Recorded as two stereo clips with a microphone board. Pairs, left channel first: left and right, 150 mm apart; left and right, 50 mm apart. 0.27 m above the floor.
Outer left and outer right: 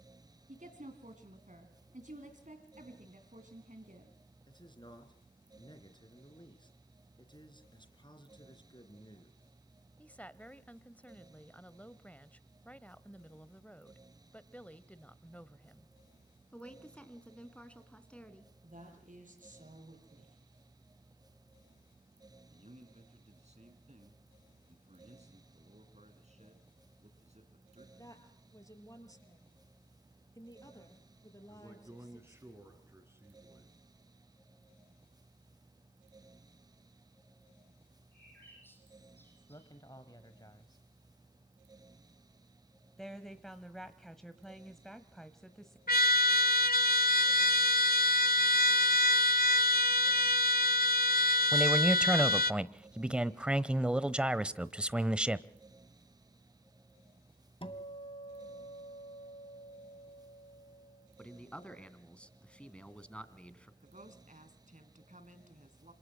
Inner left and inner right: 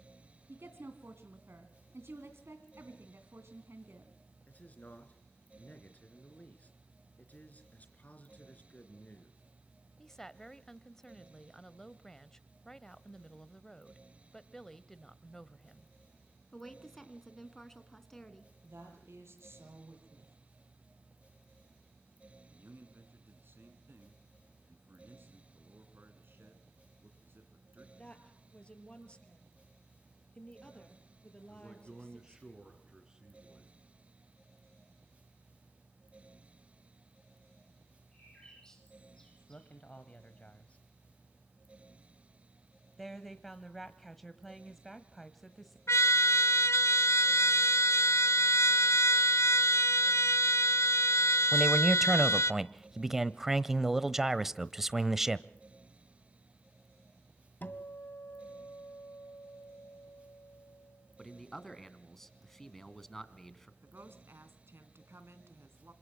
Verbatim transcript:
He gets no fortune with her, and she will expect everything that fortune can give. It is not negative in the least. It is as positive as good news. He sat very unconcernedly on a low branch right out in the middle of the road, but Billy did not run over him. Await the sentence of impartial posterity. That is so with me. The young inventor did the same thing, and for an instant the lower part of the shed looked as if a dirt. That was in one skin. In the other were the lines. Like going ashore after a sea voyage. Look into all the other jars. There they found the rat catcher playing his bagpipes at the same. When they were near turnover point, he began cranking the little gyroscope to swing the ship. But in the other animals, the female was not made from... The ghost asked him to come into his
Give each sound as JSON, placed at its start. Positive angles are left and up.
{"t": 0.5, "sound": "a woman speaking", "side_deg": -60, "distance_m": 2.5}
{"t": 4.5, "sound": "a man speaking", "side_deg": 30, "distance_m": 3.0}
{"t": 10.0, "sound": "a woman speaking", "side_deg": 10, "distance_m": 1.0}
{"t": 16.5, "sound": "a woman speaking", "side_deg": 5, "distance_m": 2.5}
{"t": 18.6, "sound": "a woman speaking", "side_deg": -60, "distance_m": 8.5}
{"t": 22.5, "sound": "a man speaking", "side_deg": -50, "distance_m": 3.0}
{"t": 28.0, "sound": "a woman speaking", "side_deg": 25, "distance_m": 5.5}
{"t": 31.5, "sound": "a man speaking", "side_deg": -15, "distance_m": 4.0}
{"t": 38.1, "sound": "a bird", "side_deg": 15, "distance_m": 10.0}
{"t": 39.5, "sound": "a man speaking", "side_deg": 25, "distance_m": 1.4}
{"t": 43.0, "sound": "a woman speaking", "side_deg": 0, "distance_m": 1.3}
{"t": 45.9, "sound": "a trumpet", "side_deg": 80, "distance_m": 0.7}
{"t": 51.5, "sound": "a man speaking", "side_deg": -5, "distance_m": 0.9}
{"t": 57.6, "sound": "a guitar", "side_deg": 40, "distance_m": 1.8}
{"t": 61.2, "sound": "a man speaking", "side_deg": 5, "distance_m": 2.5}
{"t": 63.8, "sound": "a woman speaking", "side_deg": -60, "distance_m": 3.0}